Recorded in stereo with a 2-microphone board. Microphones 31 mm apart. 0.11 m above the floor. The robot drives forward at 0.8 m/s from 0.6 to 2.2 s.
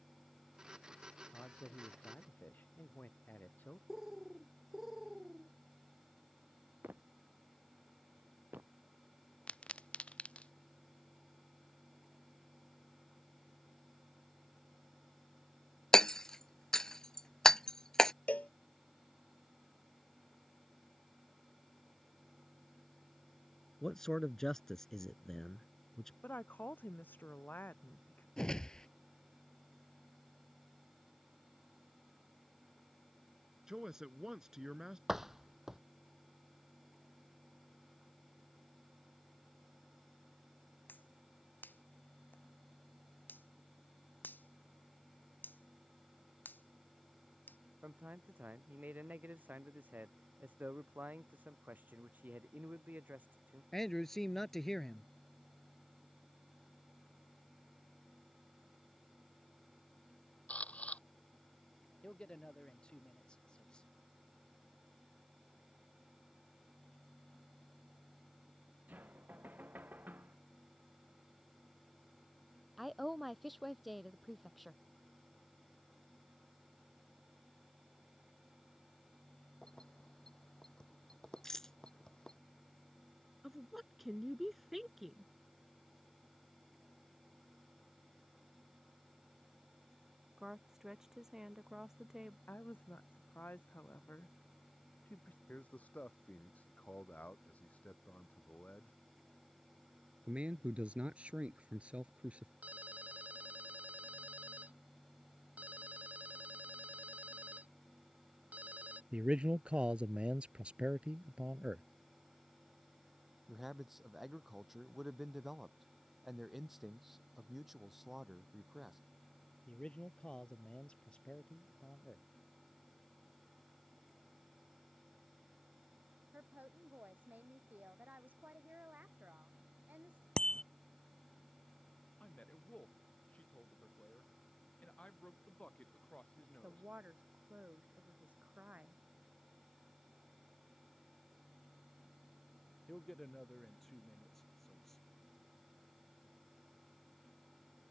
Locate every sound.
1.3 s a man speaking: 60° left (ahead or behind)
3.9 s a bird: 15° right (ahead or behind)
6.8 s footsteps: 75° right (ahead or behind)
9.5 s a pop: 35° left (ahead or behind)
15.9 s hammering: 20° left (ahead or behind)
18.3 s a cowbell: 50° left (ahead or behind)
23.8 s a man speaking: 15° left (ahead or behind)
26.2 s a woman speaking: 70° left (ahead or behind)
28.4 s a whoosh: 25° left (ahead or behind)
33.7 s a man speaking: 20° right (ahead or behind)
35.1 s a door slam: 10° right (ahead or behind)
40.9 s a finger snap: 75° left (ahead or behind)
47.8 s a man speaking: 60° right (ahead or behind)
53.7 s a man speaking: 10° left (ahead or behind)
60.5 s a camera shutter: 45° left (ahead or behind)
62.0 s a man speaking: 25° left (ahead or behind)
68.9 s knocking: 60° right (ahead or behind)
72.8 s a woman speaking: centre (ahead or behind)
79.6 s keys jangling: 25° left (ahead or behind)
81.4 s a rattle: 15° left (ahead or behind)
83.4 s a woman speaking: 5° right (ahead or behind)
90.4 s a woman speaking: 15° right (ahead or behind)
92.5 s a woman speaking: 70° left (ahead or behind)
95.5 s a man speaking: 50° left (ahead or behind)
100.3 s a man speaking: 40° right (ahead or behind)
102.6 s a ringtone: 55° right (ahead or behind)
109.1 s a man speaking: 35° right (ahead or behind)
113.5 s a man speaking: 10° right (ahead or behind)
119.7 s a man speaking: 30° left (ahead or behind)
126.3 s a woman speaking: 60° right (ahead or behind)
130.4 s a bicycle bell: 30° left (ahead or behind)
132.2 s a man speaking: 35° left (ahead or behind)
136.6 s a woman speaking: 50° right (ahead or behind)
142.9 s a man speaking: 10° left (ahead or behind)